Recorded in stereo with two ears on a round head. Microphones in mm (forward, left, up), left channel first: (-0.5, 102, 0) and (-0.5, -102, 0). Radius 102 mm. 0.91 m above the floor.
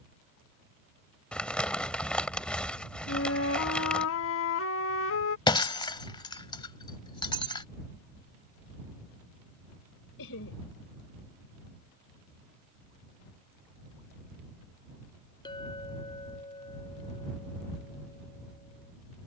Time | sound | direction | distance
1.3 | crumpling | 5° left (ahead or behind) | ?
3.1 | a flute | 60° left (ahead or behind) | ?
5.5 | breaking glass | 20° left (ahead or behind) | ?
10.2 | laughter | 65° left (ahead or behind) | ?
15.4 | a clink | 20° left (ahead or behind) | ?